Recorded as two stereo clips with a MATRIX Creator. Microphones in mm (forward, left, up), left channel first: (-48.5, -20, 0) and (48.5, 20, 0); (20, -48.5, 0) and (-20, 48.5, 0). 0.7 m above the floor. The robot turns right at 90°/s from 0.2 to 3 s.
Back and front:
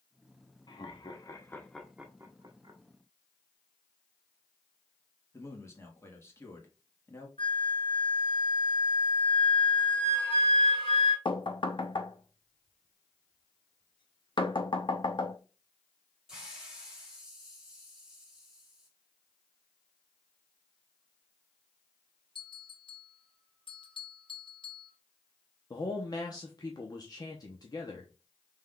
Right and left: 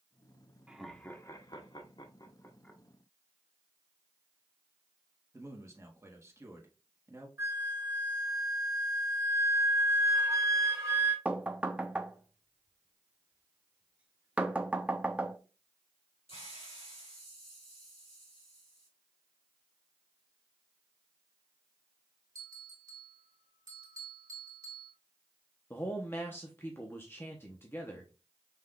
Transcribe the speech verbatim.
The moon was now quite obscured, and now... The whole mass of people was chanting together.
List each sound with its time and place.
0.7 s laughter: 170° right, 0.8 m; by 2.8 s 20° left, 0.8 m
5.3 s a man speaking: 155° left, 1.3 m
7.4 s a flute: 175° left, 2 m
11.2 s knocking: 175° right, 0.6 m
16.3 s a hiss: 60° right, 3 m
22.4 s a bell: 170° left, 2.5 m
25.7 s a man speaking: 125° right, 0.8 m